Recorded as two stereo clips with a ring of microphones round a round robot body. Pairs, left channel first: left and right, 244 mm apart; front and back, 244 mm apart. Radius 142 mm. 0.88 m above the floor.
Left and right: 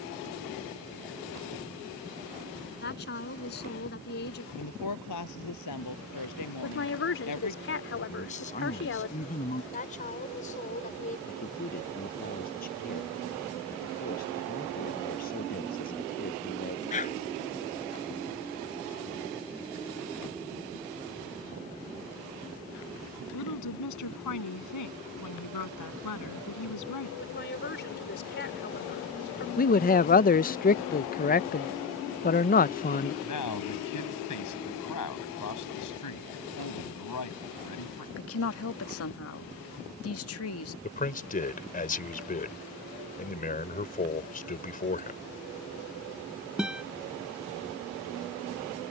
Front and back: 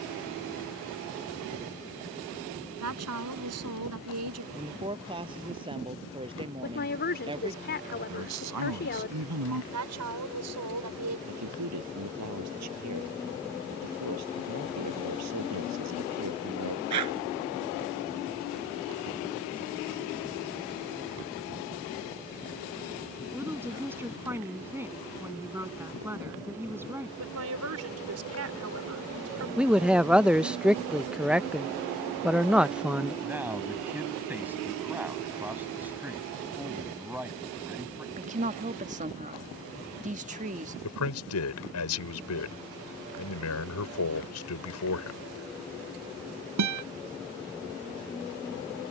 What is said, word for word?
That child was sold at the age of... Before classes assembled Thursday morning... With my aversion to this cat, however, his partiality... That child was sold at the age of... Included in the college was clear. Most powerful suitcases of Little did Mister Quiney think, when he wrote that letter, that he was right. With my aversion to this cat, however... We would have others strictly correct him, but are not fond. Now the kid faced the crowd across the street, right, ready for... I cannot help it somehow. These trees... The prince did as he was bid, and the mare and her foal stood before him.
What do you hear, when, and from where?
2.8 s a woman speaking: 145° left
4.5 s a woman speaking: 105° left
6.6 s a woman speaking: 55° left
8.1 s a man speaking: 155° left
9.7 s a woman speaking: 155° left
11.3 s a man speaking: 150° left
16.9 s a dog barking: 155° left
23.3 s a woman speaking: 100° left
27.2 s a woman speaking: 145° left
29.6 s a man speaking: 95° left
33.2 s a man speaking: 95° left
38.2 s a woman speaking: 120° left
40.8 s a man speaking: 35° left
46.6 s a guitar: 175° right